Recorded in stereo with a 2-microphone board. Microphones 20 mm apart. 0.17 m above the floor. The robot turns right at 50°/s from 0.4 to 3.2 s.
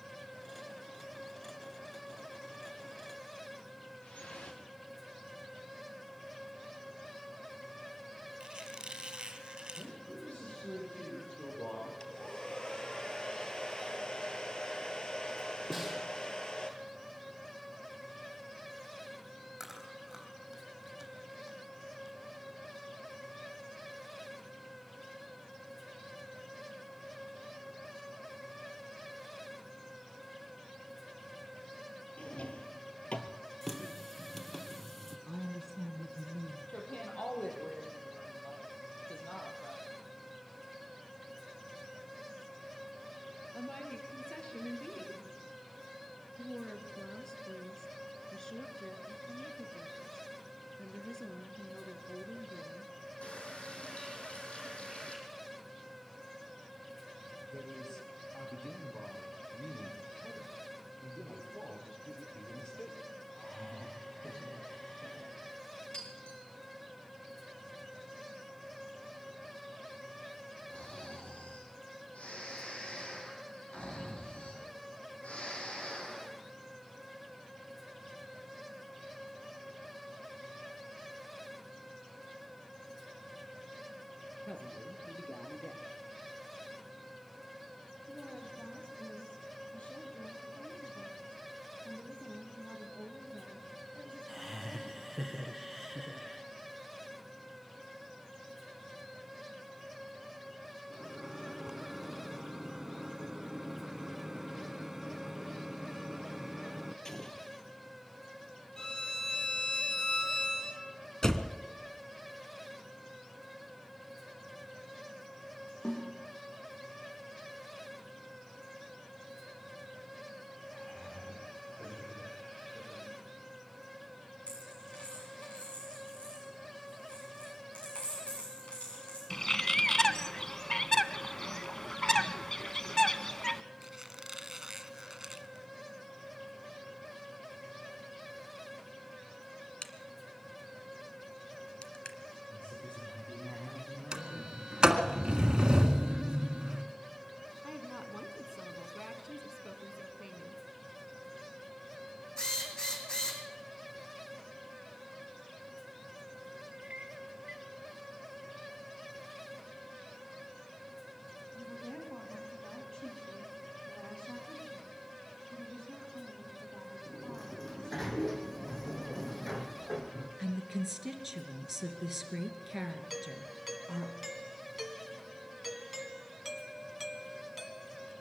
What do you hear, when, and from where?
4.0 s dripping: 80° left, 3 m
8.4 s a squeak: 45° right (ahead or behind), 2.5 m
9.8 s a man speaking: 80° left, 7.5 m
12.0 s a hair dryer: 40° left (ahead or behind), 2.5 m
15.7 s a snare drum: centre (ahead or behind), 5.5 m
19.6 s chewing: 20° right (ahead or behind), 3.5 m
32.2 s a drawer: 65° left (ahead or behind), 1.4 m
33.6 s a running tap: 10° left (ahead or behind), 2.5 m
35.3 s a woman speaking: centre (ahead or behind), 1.8 m
36.7 s a woman speaking: 65° left (ahead or behind), 4.5 m
43.5 s a woman speaking: 40° left (ahead or behind), 3.5 m
46.4 s a woman speaking: 25° left (ahead or behind), 1.9 m
53.2 s a running tap: 70° left (ahead or behind), 4.5 m
57.5 s a man speaking: 25° left (ahead or behind), 4 m
63.4 s laughter: 40° left (ahead or behind), 6.5 m
65.9 s breaking glass: 50° left (ahead or behind), 7 m
70.7 s snoring: 75° left (ahead or behind), 8.5 m
84.5 s a man speaking: 65° left (ahead or behind), 2.5 m
88.1 s a woman speaking: 60° left (ahead or behind), 4.5 m
94.3 s laughter: centre (ahead or behind), 2.5 m
100.9 s a microwave: 20° right (ahead or behind), 1.0 m
107.0 s an explosion: 30° left (ahead or behind), 0.9 m
108.8 s a violin: 30° left (ahead or behind), 5 m
111.2 s a door slam: 30° left (ahead or behind), 1.2 m
115.8 s a snare drum: 55° left (ahead or behind), 5 m
120.7 s laughter: 65° left (ahead or behind), 10 m
124.5 s a dropped coin: 75° left (ahead or behind), 9.5 m
129.3 s a bird: 25° left (ahead or behind), 0.8 m
133.8 s a squeak: 25° right (ahead or behind), 0.7 m
139.8 s a crack: 45° left (ahead or behind), 1.6 m
142.5 s a man speaking: 70° left (ahead or behind), 9 m
144.1 s a sliding door: 40° right (ahead or behind), 1.7 m
147.6 s a woman speaking: 15° right (ahead or behind), 1.3 m
152.4 s a drill: 35° left (ahead or behind), 4 m
156.7 s a clink: 60° right (ahead or behind), 2 m
161.6 s a woman speaking: 40° left (ahead or behind), 7.5 m
167.1 s a sliding door: 10° left (ahead or behind), 2.5 m
170.4 s a woman speaking: 15° right (ahead or behind), 2.5 m
173.1 s a doorbell: 5° right (ahead or behind), 1.6 m